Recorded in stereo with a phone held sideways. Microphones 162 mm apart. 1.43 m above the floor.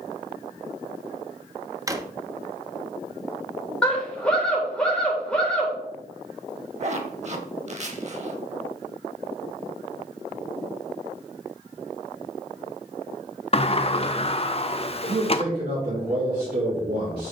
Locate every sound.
1.9 s a drawer: 20° right (ahead or behind), 0.6 m
3.8 s a scream: 5° left (ahead or behind), 3 m
6.8 s a zipper: 45° right (ahead or behind), 1.1 m
13.5 s a sliding door: 40° left (ahead or behind), 0.6 m
15.1 s a man speaking: 85° right, 4 m